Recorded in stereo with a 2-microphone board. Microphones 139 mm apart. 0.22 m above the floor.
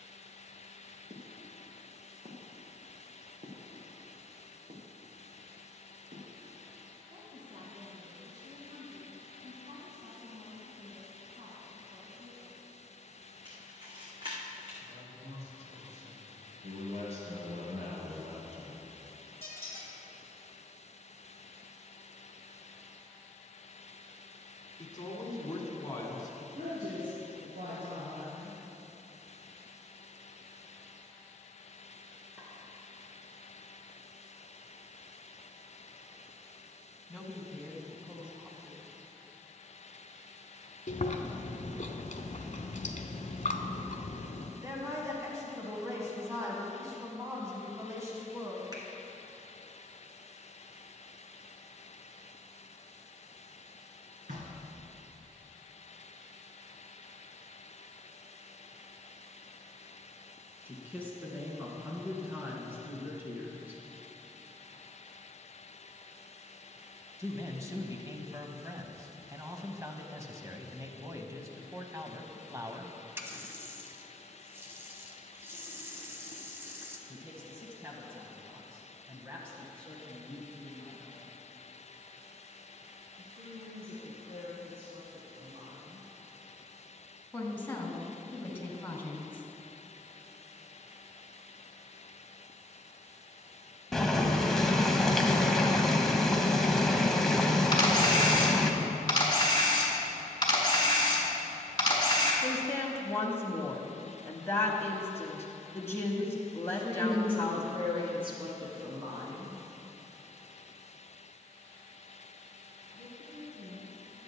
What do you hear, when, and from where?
1.1 s footsteps: 50° right (ahead or behind), 2.5 m; by 7.7 s 75° right (ahead or behind), 4.5 m
7.1 s a woman speaking: 55° right (ahead or behind), 3 m
13.4 s a camera shutter: 30° right (ahead or behind), 2.5 m
14.8 s a man speaking: 50° right (ahead or behind), 3 m
16.6 s a man speaking: 55° right (ahead or behind), 2.5 m
19.4 s a squeak: 15° left (ahead or behind), 2 m
24.8 s a man speaking: 25° left (ahead or behind), 1.9 m
26.6 s a man speaking: 75° right (ahead or behind), 4 m
32.4 s a clink: 15° right (ahead or behind), 2.5 m
37.1 s a woman speaking: 5° right (ahead or behind), 2.5 m
40.9 s chewing: 60° left (ahead or behind), 0.9 m
44.6 s a woman speaking: 20° right (ahead or behind), 1.6 m
48.7 s a finger snap: 25° right (ahead or behind), 2.0 m
54.3 s knocking: 65° right (ahead or behind), 2.5 m
60.6 s a man speaking: 15° right (ahead or behind), 2.5 m
67.2 s a man speaking: 20° right (ahead or behind), 1.0 m
73.2 s a running tap: 15° right (ahead or behind), 0.9 m
77.1 s a man speaking: 15° right (ahead or behind), 1.6 m
79.8 s a man speaking: 5° left (ahead or behind), 2.5 m
83.2 s a woman speaking: 45° right (ahead or behind), 1.6 m
87.3 s a woman speaking: 15° left (ahead or behind), 1.5 m
93.9 s boiling: 5° left (ahead or behind), 1.0 m
97.7 s a camera shutter: 30° left (ahead or behind), 2.5 m
102.4 s a woman speaking: 15° left (ahead or behind), 1.0 m
106.7 s a woman speaking: 35° right (ahead or behind), 2 m
112.9 s a woman speaking: 40° right (ahead or behind), 1.5 m